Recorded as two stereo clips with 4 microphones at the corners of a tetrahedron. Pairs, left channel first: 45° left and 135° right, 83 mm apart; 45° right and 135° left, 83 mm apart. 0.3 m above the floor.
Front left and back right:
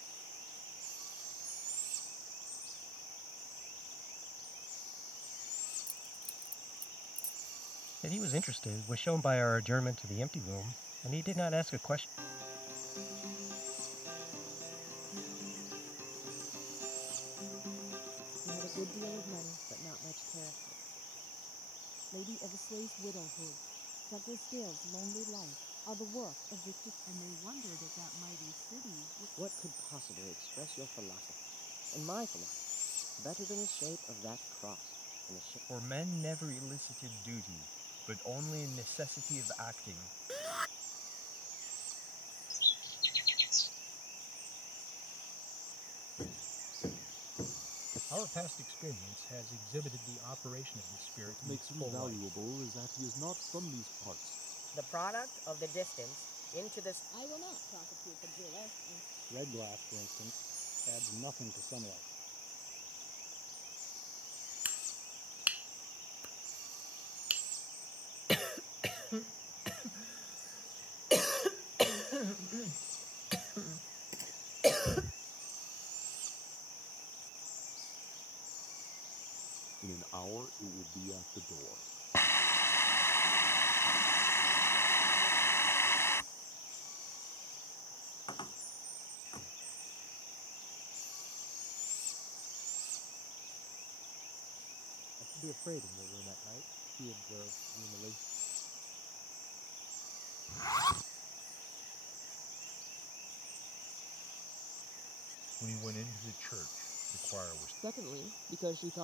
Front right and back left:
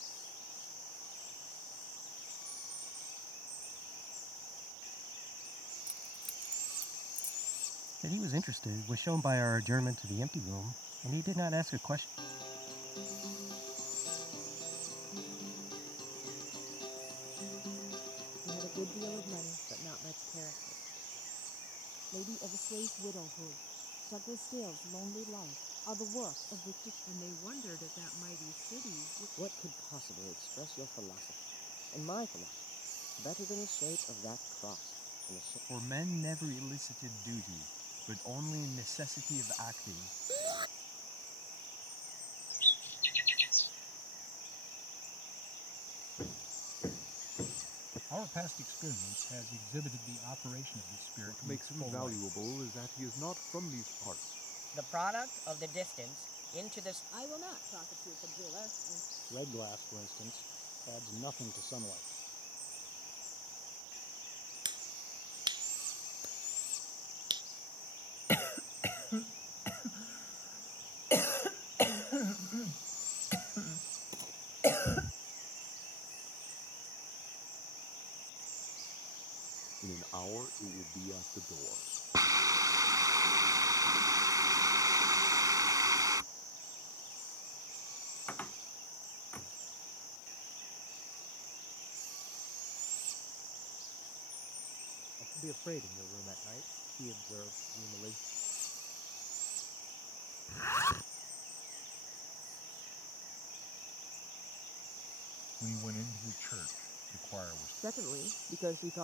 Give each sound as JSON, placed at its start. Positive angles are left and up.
{"t": 5.9, "sound": "keys jangling", "azimuth_deg": -145}
{"t": 8.0, "sound": "a man speaking", "azimuth_deg": 120}
{"t": 12.2, "sound": "a guitar", "azimuth_deg": -70}
{"t": 18.4, "sound": "a woman speaking", "azimuth_deg": 10}
{"t": 22.1, "sound": "a woman speaking", "azimuth_deg": 0}
{"t": 27.1, "sound": "a woman speaking", "azimuth_deg": -105}
{"t": 29.4, "sound": "a man speaking", "azimuth_deg": -60}
{"t": 35.7, "sound": "a man speaking", "azimuth_deg": 165}
{"t": 40.3, "sound": "a shout", "azimuth_deg": 140}
{"t": 42.5, "sound": "a bird", "azimuth_deg": 15}
{"t": 46.2, "sound": "hammering", "azimuth_deg": 10}
{"t": 48.1, "sound": "a man speaking", "azimuth_deg": 175}
{"t": 51.3, "sound": "a man speaking", "azimuth_deg": -120}
{"t": 54.7, "sound": "a man speaking", "azimuth_deg": 60}
{"t": 57.1, "sound": "a woman speaking", "azimuth_deg": 65}
{"t": 59.3, "sound": "a man speaking", "azimuth_deg": -85}
{"t": 64.7, "sound": "a finger snap", "azimuth_deg": 155}
{"t": 68.3, "sound": "a cough", "azimuth_deg": -45}
{"t": 74.1, "sound": "a gunshot", "azimuth_deg": 175}
{"t": 79.8, "sound": "a man speaking", "azimuth_deg": -10}
{"t": 82.1, "sound": "a hiss", "azimuth_deg": 100}
{"t": 88.3, "sound": "a cupboard door", "azimuth_deg": 25}
{"t": 95.2, "sound": "a man speaking", "azimuth_deg": -110}
{"t": 100.5, "sound": "a zipper", "azimuth_deg": 10}
{"t": 105.6, "sound": "a man speaking", "azimuth_deg": -10}
{"t": 107.8, "sound": "a woman speaking", "azimuth_deg": -170}